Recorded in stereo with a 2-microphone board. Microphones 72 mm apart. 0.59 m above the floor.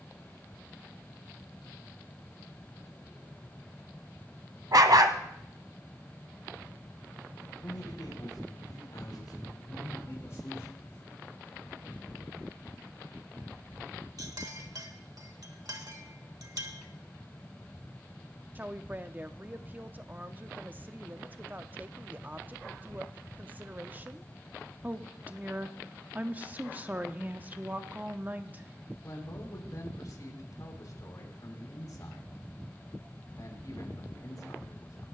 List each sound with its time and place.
4.7 s a dog barking: 65° right (ahead or behind), 1.0 m
7.6 s a man speaking: 75° left (ahead or behind), 5 m
9.7 s a man speaking: 45° left (ahead or behind), 4.5 m
14.2 s a clink: 65° right (ahead or behind), 1.6 m
18.6 s a woman speaking: 25° right (ahead or behind), 0.6 m
24.8 s a woman speaking: 25° right (ahead or behind), 0.7 m
29.0 s a man speaking: 55° left (ahead or behind), 3 m